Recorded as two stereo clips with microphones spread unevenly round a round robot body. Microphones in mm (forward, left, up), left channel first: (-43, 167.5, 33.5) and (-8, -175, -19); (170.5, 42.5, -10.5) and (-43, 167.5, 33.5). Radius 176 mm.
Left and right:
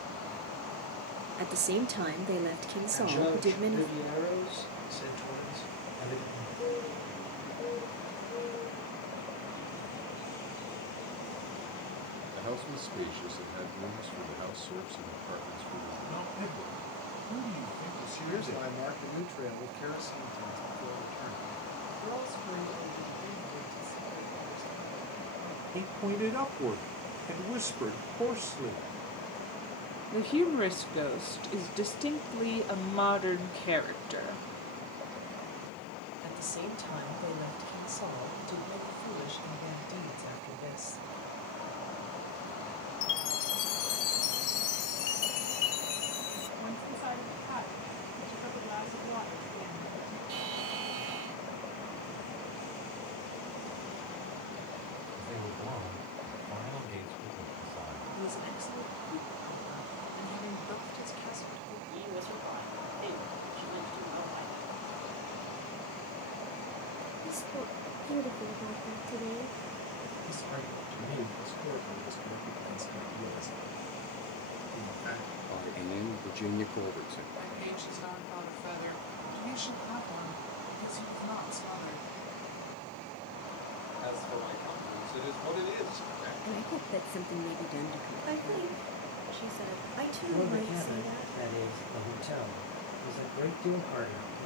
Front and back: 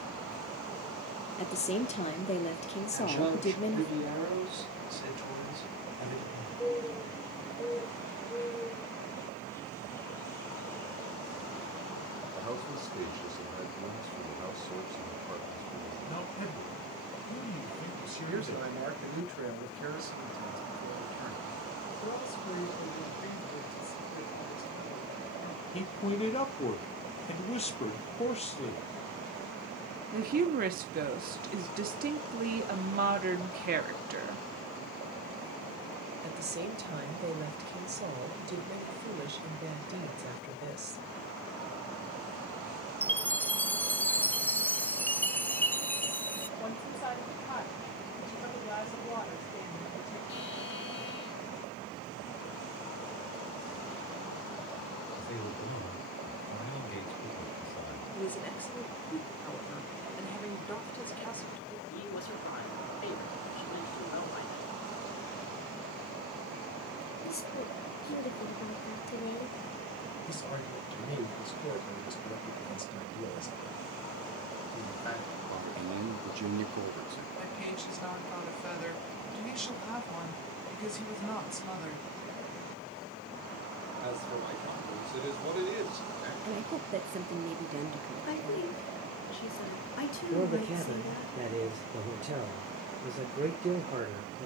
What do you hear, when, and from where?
1.4 s a woman speaking: 60° right, 0.9 m
2.9 s a man speaking: 155° left, 3.5 m
6.6 s a bird: 10° left, 1.3 m
12.3 s a man speaking: 130° right, 1.1 m
16.1 s a man speaking: 25° left, 5 m
18.2 s a man speaking: 115° left, 2.5 m
22.0 s a woman speaking: 15° left, 3 m
25.7 s a man speaking: 20° right, 1.3 m
30.1 s a woman speaking: 170° left, 0.8 m
36.2 s a woman speaking: 100° left, 2.5 m
43.0 s a chime: 50° left, 0.6 m
46.6 s a woman speaking: 40° left, 3 m
50.3 s a buzzer: 70° right, 0.8 m
55.2 s a man speaking: 5° right, 3.5 m
58.1 s a woman speaking: 45° left, 1.9 m
61.9 s a woman speaking: 15° right, 3 m
67.2 s a woman speaking: 10° left, 2 m
70.3 s a man speaking: 35° left, 4.5 m
75.5 s a man speaking: 160° left, 1.0 m
77.4 s a woman speaking: 55° left, 5 m
84.0 s a man speaking: 95° left, 5 m
86.4 s a woman speaking: 125° left, 0.7 m
88.2 s a woman speaking: 35° right, 1.8 m
90.3 s a man speaking: 85° left, 1.5 m